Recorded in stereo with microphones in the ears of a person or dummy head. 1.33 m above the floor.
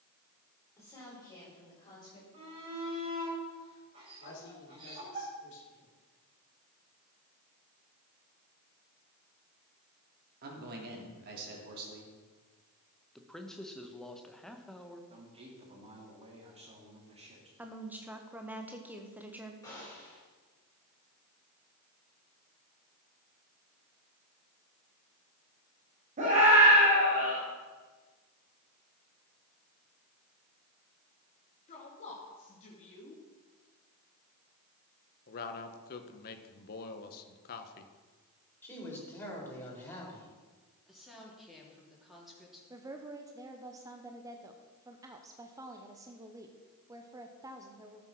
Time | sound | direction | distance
0.8 | a woman speaking | 20° left (ahead or behind) | 5 m
2.3 | a shout | 20° right (ahead or behind) | 5.5 m
4.2 | a man speaking | 60° left (ahead or behind) | 3 m
10.4 | a man speaking | 60° right (ahead or behind) | 3 m
13.2 | a man speaking | 10° left (ahead or behind) | 1.1 m
15.1 | a man speaking | 25° right (ahead or behind) | 2.5 m
17.6 | a woman speaking | centre (ahead or behind) | 1.3 m
19.6 | a gunshot | 25° left (ahead or behind) | 5.5 m
26.2 | a scream | 30° right (ahead or behind) | 3.5 m
31.7 | a woman speaking | 35° left (ahead or behind) | 2.5 m
35.3 | a man speaking | 45° left (ahead or behind) | 1.4 m
38.6 | a man speaking | 10° left (ahead or behind) | 4.5 m
40.9 | a woman speaking | 5° right (ahead or behind) | 3.5 m
42.7 | a woman speaking | 10° right (ahead or behind) | 0.7 m